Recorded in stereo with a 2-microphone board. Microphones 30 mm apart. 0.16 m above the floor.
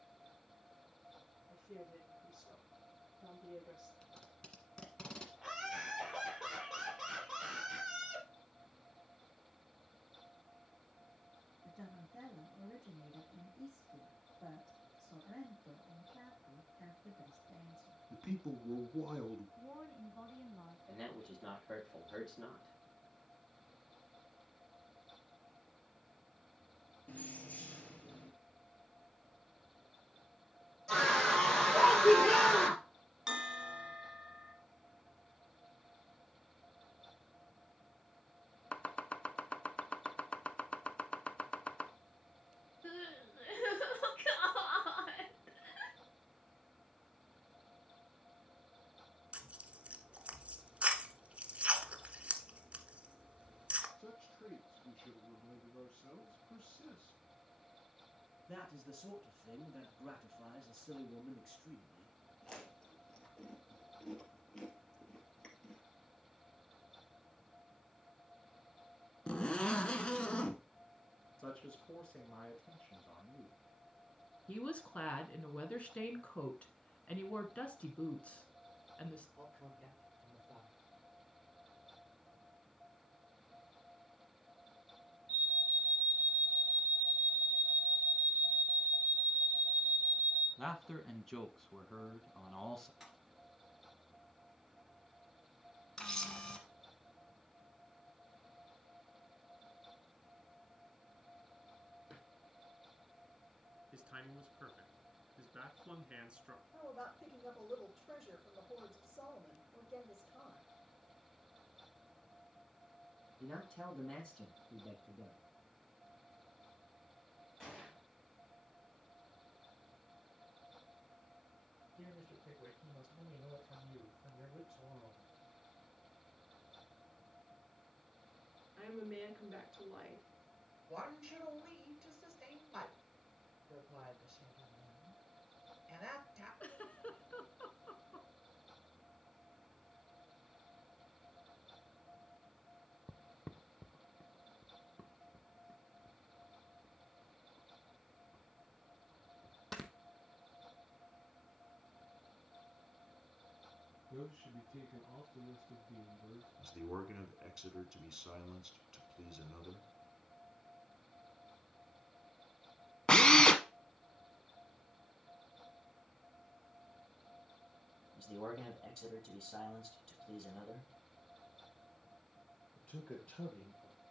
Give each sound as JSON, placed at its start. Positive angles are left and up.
{"t": 1.5, "sound": "a woman speaking", "side_deg": -10, "distance_m": 6.5}
{"t": 4.0, "sound": "tape being pulled", "side_deg": 30, "distance_m": 1.7}
{"t": 5.4, "sound": "laughter", "side_deg": -10, "distance_m": 3.5}
{"t": 11.6, "sound": "a woman speaking", "side_deg": 5, "distance_m": 6.0}
{"t": 18.1, "sound": "a man speaking", "side_deg": -5, "distance_m": 1.4}
{"t": 19.6, "sound": "a woman speaking", "side_deg": 15, "distance_m": 1.0}
{"t": 20.9, "sound": "a man speaking", "side_deg": 10, "distance_m": 5.0}
{"t": 27.1, "sound": "keys jangling", "side_deg": 65, "distance_m": 1.9}
{"t": 30.9, "sound": "a scream", "side_deg": 20, "distance_m": 3.5}
{"t": 33.3, "sound": "a bell", "side_deg": -20, "distance_m": 1.6}
{"t": 38.7, "sound": "chopping", "side_deg": 45, "distance_m": 0.6}
{"t": 42.8, "sound": "crying", "side_deg": 55, "distance_m": 2.5}
{"t": 49.3, "sound": "tearing paper", "side_deg": -45, "distance_m": 1.0}
{"t": 54.0, "sound": "a man speaking", "side_deg": 20, "distance_m": 2.5}
{"t": 58.5, "sound": "a man speaking", "side_deg": 15, "distance_m": 1.9}
{"t": 62.4, "sound": "chewing", "side_deg": 25, "distance_m": 2.5}
{"t": 69.3, "sound": "a zipper", "side_deg": 35, "distance_m": 1.0}
{"t": 71.4, "sound": "a man speaking", "side_deg": 30, "distance_m": 2.5}
{"t": 74.5, "sound": "a woman speaking", "side_deg": 50, "distance_m": 1.7}
{"t": 79.4, "sound": "a man speaking", "side_deg": 20, "distance_m": 5.0}
{"t": 85.3, "sound": "an alarm", "side_deg": 10, "distance_m": 5.5}
{"t": 90.6, "sound": "a man speaking", "side_deg": 10, "distance_m": 1.1}
{"t": 93.0, "sound": "a pop", "side_deg": -5, "distance_m": 1.6}
{"t": 96.0, "sound": "a camera shutter", "side_deg": 25, "distance_m": 1.4}
{"t": 102.1, "sound": "a drawer", "side_deg": -5, "distance_m": 3.5}
{"t": 103.9, "sound": "a man speaking", "side_deg": -35, "distance_m": 2.0}
{"t": 106.7, "sound": "a woman speaking", "side_deg": 5, "distance_m": 3.0}
{"t": 113.4, "sound": "a man speaking", "side_deg": 20, "distance_m": 5.0}
{"t": 117.6, "sound": "a gunshot", "side_deg": 20, "distance_m": 5.0}
{"t": 122.0, "sound": "a man speaking", "side_deg": -5, "distance_m": 6.0}
{"t": 128.8, "sound": "a woman speaking", "side_deg": -10, "distance_m": 2.5}
{"t": 130.9, "sound": "a woman speaking", "side_deg": -15, "distance_m": 3.5}
{"t": 136.6, "sound": "a giggle", "side_deg": 55, "distance_m": 0.7}
{"t": 143.1, "sound": "footsteps", "side_deg": 60, "distance_m": 0.6}
{"t": 149.7, "sound": "snoring", "side_deg": 15, "distance_m": 1.1}
{"t": 154.1, "sound": "a man speaking", "side_deg": -15, "distance_m": 5.0}
{"t": 156.6, "sound": "a man speaking", "side_deg": -15, "distance_m": 1.4}
{"t": 163.1, "sound": "a drill", "side_deg": 30, "distance_m": 0.6}
{"t": 168.1, "sound": "a man speaking", "side_deg": 15, "distance_m": 6.0}
{"t": 172.8, "sound": "a man speaking", "side_deg": 40, "distance_m": 2.5}